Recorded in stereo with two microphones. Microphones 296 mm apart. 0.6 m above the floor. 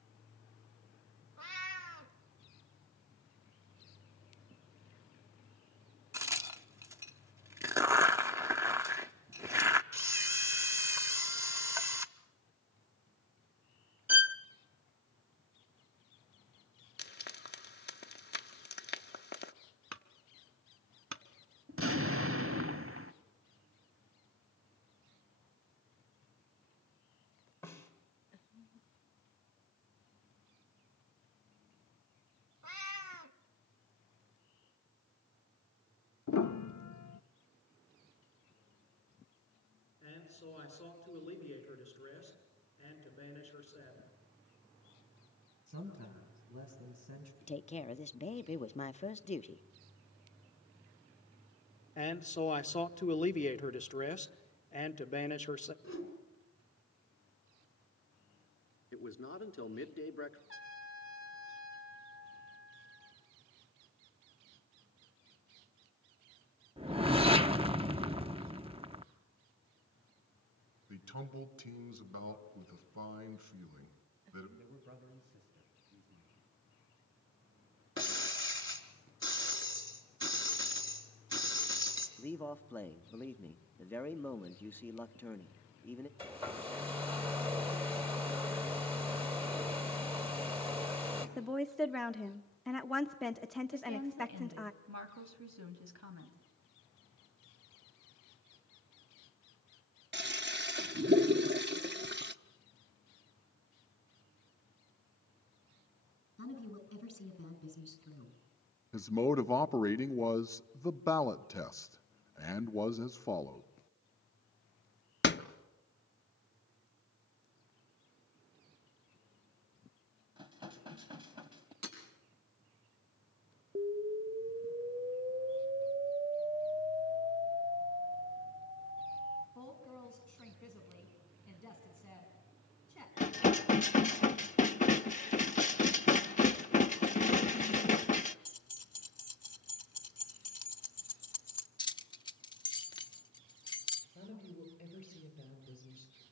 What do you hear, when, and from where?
1.4 s a cat meowing: 65° right (ahead or behind), 1.4 m
6.1 s a crack: 10° right (ahead or behind), 0.6 m
9.9 s a camera shutter: 10° right (ahead or behind), 0.8 m
14.1 s a violin: 5° right (ahead or behind), 0.6 m
17.0 s frying: 35° left (ahead or behind), 0.8 m
19.9 s a clunk: 65° right (ahead or behind), 0.9 m
21.7 s an explosion: 45° right (ahead or behind), 0.9 m
27.6 s a snare drum: 10° left (ahead or behind), 2.5 m
32.6 s a cat meowing: 75° right (ahead or behind), 0.9 m
36.3 s a piano: 70° left (ahead or behind), 0.6 m
40.0 s a man speaking: 20° left (ahead or behind), 8.5 m
45.7 s a man speaking: 65° right (ahead or behind), 3.5 m
47.4 s a woman speaking: 25° left (ahead or behind), 0.6 m
52.0 s a man speaking: 25° left (ahead or behind), 1.0 m
55.8 s a whoosh: 45° left (ahead or behind), 3 m
58.9 s a man speaking: 45° left (ahead or behind), 1.2 m
60.5 s a trumpet: 45° right (ahead or behind), 6.5 m
66.8 s a whoosh: 20° right (ahead or behind), 0.6 m
70.9 s a man speaking: 75° right (ahead or behind), 3 m
74.6 s a man speaking: 35° right (ahead or behind), 3 m
78.0 s breaking glass: 45° right (ahead or behind), 3.5 m
82.2 s a man speaking: 5° left (ahead or behind), 0.9 m
86.2 s a hair dryer: 20° right (ahead or behind), 2.5 m
91.4 s a woman speaking: centre (ahead or behind), 0.7 m
93.7 s a woman speaking: 65° right (ahead or behind), 3 m
100.1 s a toilet flushing: 35° right (ahead or behind), 0.9 m
106.4 s a woman speaking: 40° left (ahead or behind), 6 m
108.9 s a man speaking: 10° left (ahead or behind), 0.6 m
115.2 s a door slam: 40° left (ahead or behind), 0.7 m
120.4 s dishes clattering: 15° right (ahead or behind), 2.5 m
121.8 s breaking glass: 65° right (ahead or behind), 5 m
123.8 s an explosion: 30° right (ahead or behind), 0.8 m
129.6 s a woman speaking: 5° left (ahead or behind), 6.5 m
133.2 s dishes clattering: 25° left (ahead or behind), 0.7 m
138.4 s keys jangling: 55° left (ahead or behind), 1.1 m
141.8 s keys jangling: 15° left (ahead or behind), 0.6 m
144.2 s a woman speaking: 25° left (ahead or behind), 9 m